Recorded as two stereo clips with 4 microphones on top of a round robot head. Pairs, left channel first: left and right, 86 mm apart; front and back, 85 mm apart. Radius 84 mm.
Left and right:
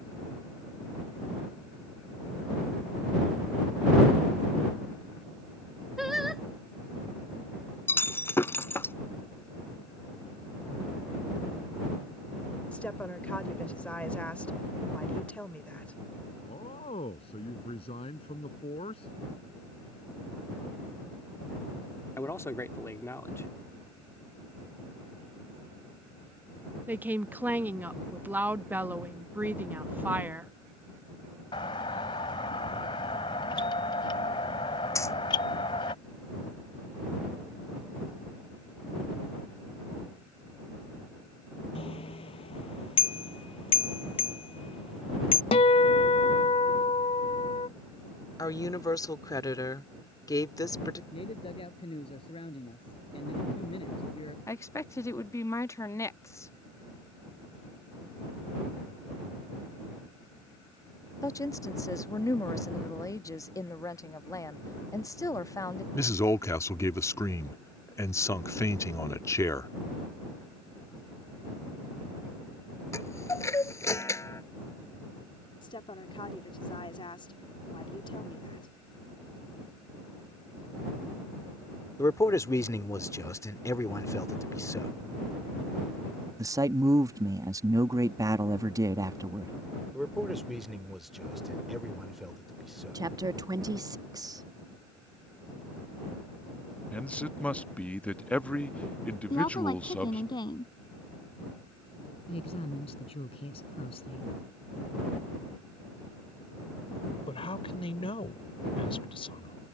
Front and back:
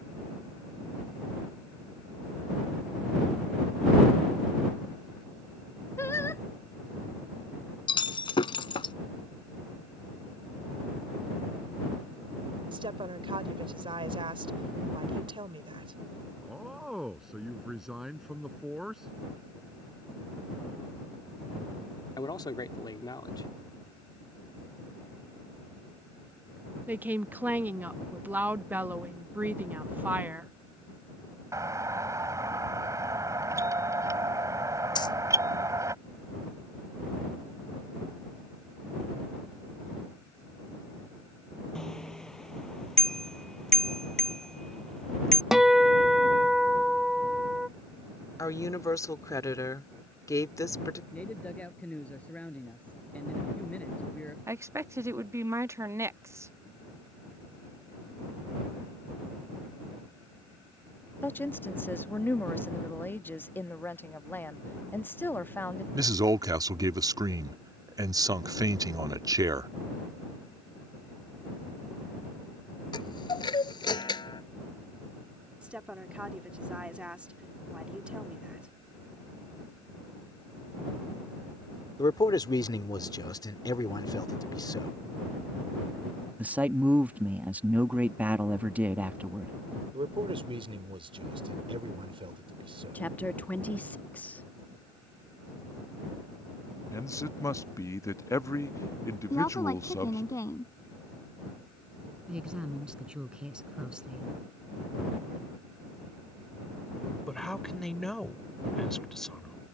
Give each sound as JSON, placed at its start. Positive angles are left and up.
{"t": 6.0, "sound": "singing", "azimuth_deg": -10}
{"t": 7.9, "sound": "breaking glass", "azimuth_deg": 25}
{"t": 12.7, "sound": "a woman speaking", "azimuth_deg": 165}
{"t": 16.4, "sound": "a man speaking", "azimuth_deg": 95}
{"t": 22.2, "sound": "a man speaking", "azimuth_deg": 35}
{"t": 26.9, "sound": "a woman speaking", "azimuth_deg": -135}
{"t": 31.5, "sound": "a doorbell", "azimuth_deg": 130}
{"t": 35.0, "sound": "a dropped coin", "azimuth_deg": 35}
{"t": 41.8, "sound": "a bicycle bell", "azimuth_deg": 85}
{"t": 45.5, "sound": "a guitar", "azimuth_deg": 95}
{"t": 48.4, "sound": "a woman speaking", "azimuth_deg": 50}
{"t": 51.1, "sound": "a man speaking", "azimuth_deg": 75}
{"t": 54.5, "sound": "a woman speaking", "azimuth_deg": 135}
{"t": 61.2, "sound": "a woman speaking", "azimuth_deg": 60}
{"t": 65.9, "sound": "a man speaking", "azimuth_deg": 145}
{"t": 72.9, "sound": "a chime", "azimuth_deg": 35}
{"t": 75.6, "sound": "a woman speaking", "azimuth_deg": 105}
{"t": 82.0, "sound": "a man speaking", "azimuth_deg": 40}
{"t": 86.4, "sound": "a man speaking", "azimuth_deg": -115}
{"t": 89.9, "sound": "a man speaking", "azimuth_deg": 180}
{"t": 92.9, "sound": "a woman speaking", "azimuth_deg": -65}
{"t": 96.9, "sound": "a man speaking", "azimuth_deg": 25}
{"t": 99.3, "sound": "a woman speaking", "azimuth_deg": 55}
{"t": 102.3, "sound": "a woman speaking", "azimuth_deg": 100}
{"t": 107.3, "sound": "a man speaking", "azimuth_deg": 85}